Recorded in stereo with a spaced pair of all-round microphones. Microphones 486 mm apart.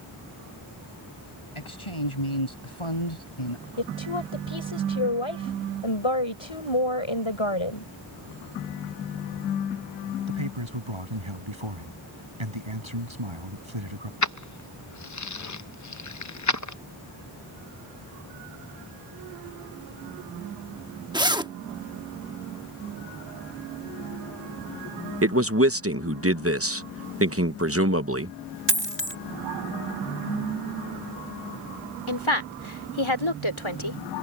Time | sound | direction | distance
1.6 | a man speaking | 85° left | ?
3.8 | a woman speaking | 80° left | ?
10.3 | a man speaking | 75° right (ahead or behind) | ?
14.2 | keys jangling | 40° left (ahead or behind) | ?
21.1 | a zipper | 10° right (ahead or behind) | ?
25.2 | a man speaking | 30° right (ahead or behind) | ?
28.7 | a dropped coin | 60° right (ahead or behind) | ?
32.1 | a woman speaking | 70° left (ahead or behind) | ?